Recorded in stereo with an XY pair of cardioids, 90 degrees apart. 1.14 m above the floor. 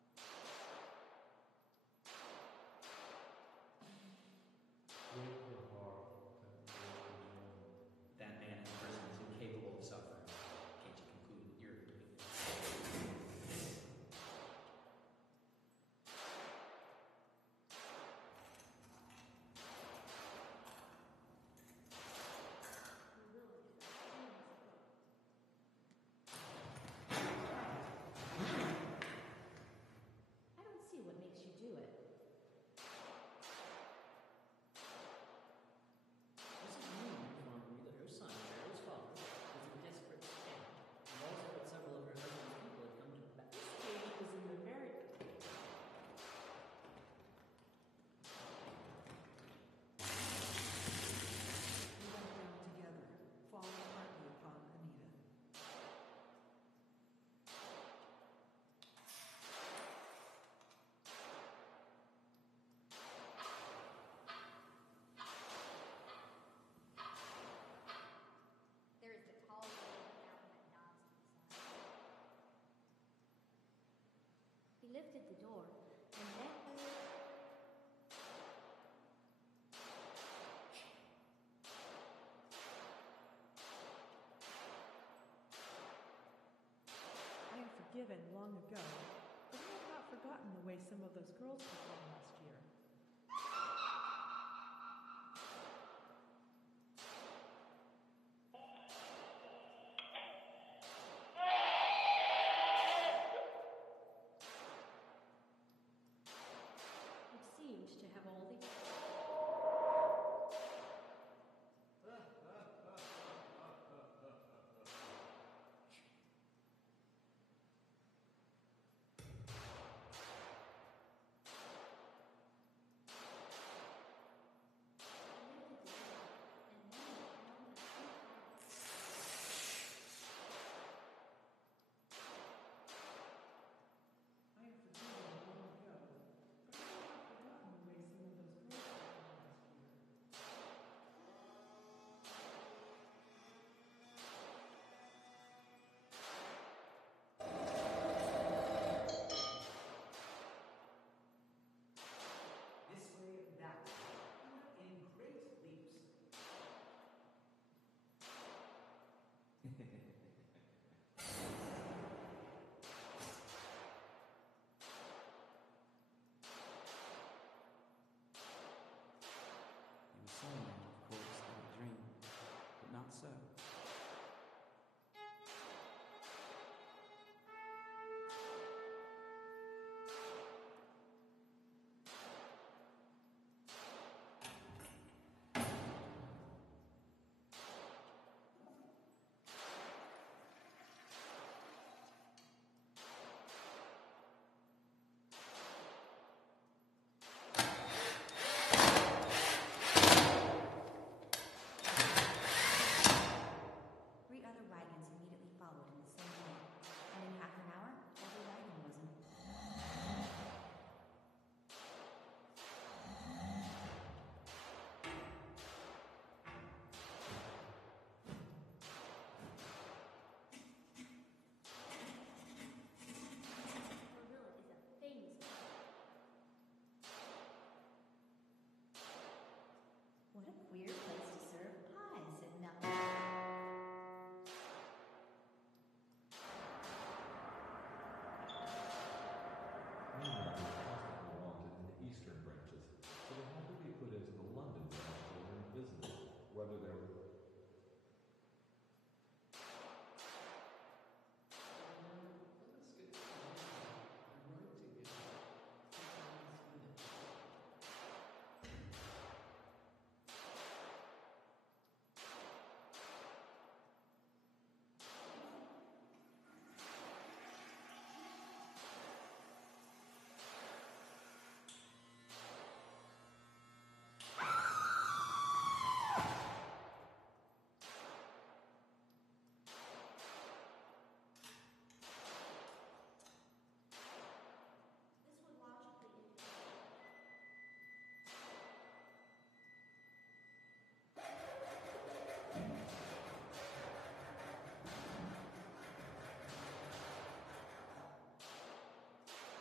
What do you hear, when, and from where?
3.8 s a snare drum: 35° right, 1.4 m
5.1 s a man speaking: 20° right, 0.9 m
8.1 s a man speaking: 15° left, 1.6 m
12.0 s tape being pulled: 70° right, 2 m
18.3 s cutlery clinking: 20° right, 1.1 m
23.1 s a woman speaking: 55° left, 1.3 m
26.3 s a zipper: 30° left, 1.0 m
30.6 s a woman speaking: 30° left, 0.6 m
36.6 s a man speaking: 45° right, 1.1 m
43.5 s a woman speaking: 30° right, 1.2 m
45.0 s crumpling: 35° left, 1.2 m
50.0 s boiling: 55° left, 0.6 m
52.0 s a woman speaking: 20° left, 1.0 m
58.8 s a camera shutter: 70° right, 0.8 m
63.4 s ticking: 45° right, 1.1 m
69.0 s a woman speaking: 25° left, 0.9 m
74.8 s a woman speaking: 65° right, 0.5 m
76.7 s a guitar: 40° left, 0.8 m
80.7 s whispering: 55° right, 0.9 m
87.5 s a woman speaking: 20° left, 0.6 m
93.3 s a scream: 60° right, 1.7 m
98.5 s a baby crying: straight ahead, 0.6 m
107.3 s a woman speaking: 25° right, 1.0 m
108.7 s a whoosh: 15° right, 1.3 m
112.0 s laughter: straight ahead, 1.0 m
115.9 s whispering: 40° left, 0.7 m
119.2 s a thud: 35° right, 1.7 m
125.4 s a woman speaking: 40° left, 1.4 m
128.6 s tearing paper: 30° right, 1.1 m
134.6 s a woman speaking: 35° left, 1.9 m
141.0 s a blender: 70° left, 2 m
147.4 s a drill: 5° right, 2 m
149.1 s cutlery clinking: 30° left, 1.7 m
152.9 s a man speaking: 45° left, 1.7 m
159.6 s laughter: 20° left, 0.7 m
161.2 s an explosion: 5° left, 2 m
163.2 s a whoosh: 5° left, 0.9 m
170.1 s a man speaking: 35° left, 0.5 m
175.1 s a violin: 10° left, 0.5 m
177.4 s a trumpet: 30° right, 2 m
184.4 s a door slam: 15° right, 0.8 m
188.6 s a toilet flushing: 65° left, 0.6 m
192.4 s sawing: 45° left, 1.1 m
197.5 s a drill: 60° left, 0.5 m
204.3 s a woman speaking: 35° left, 0.8 m
209.2 s snoring: 60° left, 1.6 m
213.7 s a cupboard door: 45° right, 1.9 m
217.3 s a whoosh: 60° right, 0.7 m
220.5 s writing: 55° left, 0.6 m
224.1 s a woman speaking: 65° left, 0.6 m
230.3 s a woman speaking: 30° left, 1.1 m
232.8 s a guitar: 50° left, 1.0 m
236.4 s a doorbell: straight ahead, 1.6 m
240.1 s a man speaking: 5° right, 0.8 m
246.0 s tapping: 65° left, 1.0 m
251.8 s a woman speaking: 5° right, 2 m
258.6 s a thud: 25° right, 2 m
265.3 s a toilet flushing: 60° right, 1.4 m
271.7 s a buzzer: 5° right, 1.5 m
274.4 s a scream: straight ahead, 0.6 m
281.4 s a camera shutter: straight ahead, 1.5 m
285.2 s a woman speaking: 35° right, 1.8 m
287.0 s a flute: 5° left, 1.2 m
291.2 s scissors: 5° left, 1.8 m